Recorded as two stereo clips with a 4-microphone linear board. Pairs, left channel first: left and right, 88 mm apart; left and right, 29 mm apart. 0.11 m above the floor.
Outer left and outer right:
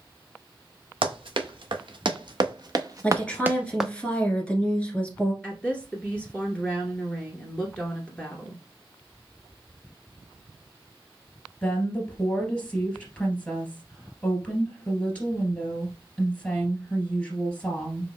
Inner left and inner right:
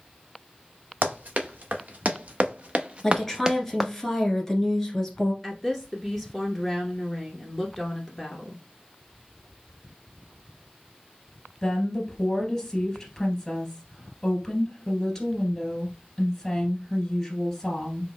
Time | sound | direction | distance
1.0 | running footsteps | 70° right (ahead or behind) | 1.7 m
3.0 | a woman speaking | 15° left (ahead or behind) | 1.5 m
5.4 | a woman speaking | 10° left (ahead or behind) | 1.2 m
11.6 | a woman speaking | 15° left (ahead or behind) | 2 m